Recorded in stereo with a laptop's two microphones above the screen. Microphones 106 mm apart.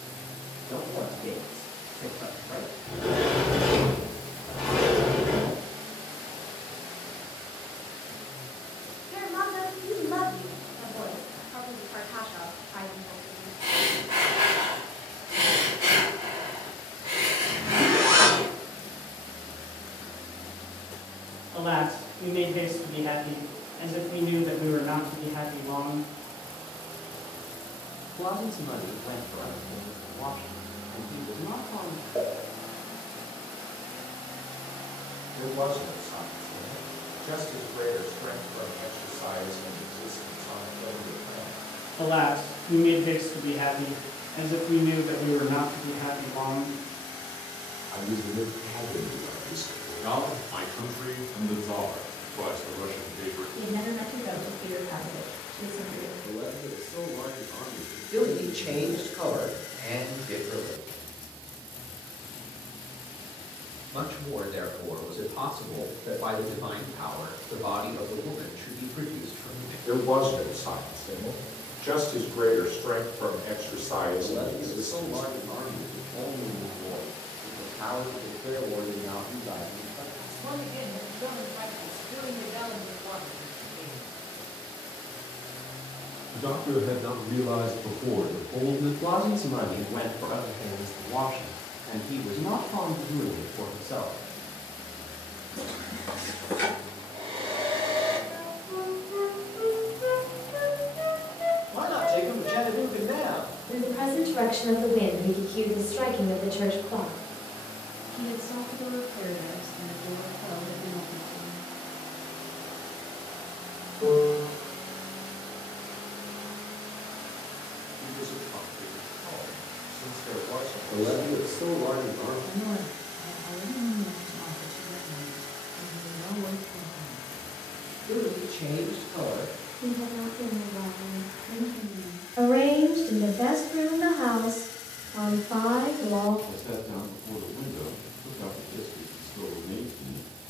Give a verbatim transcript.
Don't want gates. Same time, right? Dear Mother, we love you. A voice, probably Fartasha, hiding over you. Alas, we made haste to be happy, as if we knew that we were not to be happy long. Blosom's money went for other things than washing, and he was not on. There was no science in it, just as greater strength from exercise and existence on a lonely planet. Alas, we made haste to be happy, as if we knew that we were not to be happy long. I was in a cabin now, my country and the Tsar, twice the Russian paper. He had never met to go to Peter Pavlovich. The legend is so large an army. Still, he changed color and differently. Much more, therefore, was it possible that by the divine power, the body of the woman should be produced from the man. There was no science in it, just as greater strength from exercise. The legend is so large an army that only the void, with the power to declare war in now residing. One again has begun the fight for spilling the gallons of water. The doctor had not realized before the boldness. Blosom's money went for other things than washing, and he was not fond of doing it for himself. Why not take him to Chattanooga now? In the present direction of the wind, we could hear the striking of the church clock. He had sought the door of paradise, and the door of hell had been opened to him. He was a complicated calling, since there was a levy of so large an army. Lord, I have already known enough to offer to your hands, and there is no work from home. Really changed color. We have not been a while. Arranged in the best room in the house, on five wall. I sat down before the window, looked out the distance, and still remained to me,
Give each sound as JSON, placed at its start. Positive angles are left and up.
{"t": 0.7, "sound": "a man speaking", "side_deg": 5, "distance_m": 0.7}
{"t": 2.8, "sound": "a sliding door", "side_deg": 0, "distance_m": 0.8}
{"t": 9.1, "sound": "a woman speaking", "side_deg": 5, "distance_m": 0.5}
{"t": 13.6, "sound": "breathing", "side_deg": -45, "distance_m": 1.7}
{"t": 17.5, "sound": "a zipper", "side_deg": -25, "distance_m": 0.8}
{"t": 21.5, "sound": "a man speaking", "side_deg": -65, "distance_m": 1.9}
{"t": 28.2, "sound": "a woman speaking", "side_deg": 45, "distance_m": 0.5}
{"t": 32.1, "sound": "a pop", "side_deg": 0, "distance_m": 0.7}
{"t": 35.4, "sound": "a man speaking", "side_deg": -65, "distance_m": 1.4}
{"t": 42.0, "sound": "a man speaking", "side_deg": 55, "distance_m": 0.8}
{"t": 47.9, "sound": "a man speaking", "side_deg": -65, "distance_m": 1.8}
{"t": 49.9, "sound": "a man speaking", "side_deg": 5, "distance_m": 1.1}
{"t": 53.5, "sound": "a woman speaking", "side_deg": -65, "distance_m": 2.0}
{"t": 56.2, "sound": "a man speaking", "side_deg": 35, "distance_m": 0.7}
{"t": 58.1, "sound": "a man speaking", "side_deg": 0, "distance_m": 1.0}
{"t": 63.9, "sound": "a man speaking", "side_deg": -70, "distance_m": 1.6}
{"t": 69.8, "sound": "a man speaking", "side_deg": -10, "distance_m": 1.1}
{"t": 74.2, "sound": "a man speaking", "side_deg": -10, "distance_m": 0.9}
{"t": 80.2, "sound": "a man speaking", "side_deg": -30, "distance_m": 1.1}
{"t": 86.3, "sound": "a man speaking", "side_deg": -60, "distance_m": 1.4}
{"t": 89.0, "sound": "a woman speaking", "side_deg": 30, "distance_m": 0.6}
{"t": 95.6, "sound": "footsteps", "side_deg": 35, "distance_m": 1.0}
{"t": 96.9, "sound": "a hair dryer", "side_deg": -55, "distance_m": 0.6}
{"t": 98.3, "sound": "a flute", "side_deg": 10, "distance_m": 1.1}
{"t": 101.7, "sound": "a man speaking", "side_deg": -65, "distance_m": 1.4}
{"t": 103.7, "sound": "a woman speaking", "side_deg": 10, "distance_m": 0.9}
{"t": 108.1, "sound": "a woman speaking", "side_deg": 55, "distance_m": 0.7}
{"t": 114.0, "sound": "a piano", "side_deg": -5, "distance_m": 0.9}
{"t": 118.0, "sound": "a man speaking", "side_deg": 0, "distance_m": 0.7}
{"t": 120.9, "sound": "a man speaking", "side_deg": -60, "distance_m": 1.6}
{"t": 122.5, "sound": "a woman speaking", "side_deg": -10, "distance_m": 0.5}
{"t": 128.1, "sound": "a man speaking", "side_deg": -50, "distance_m": 1.4}
{"t": 129.8, "sound": "a woman speaking", "side_deg": -20, "distance_m": 1.2}
{"t": 132.4, "sound": "a woman speaking", "side_deg": -30, "distance_m": 1.2}
{"t": 136.4, "sound": "a man speaking", "side_deg": 45, "distance_m": 1.2}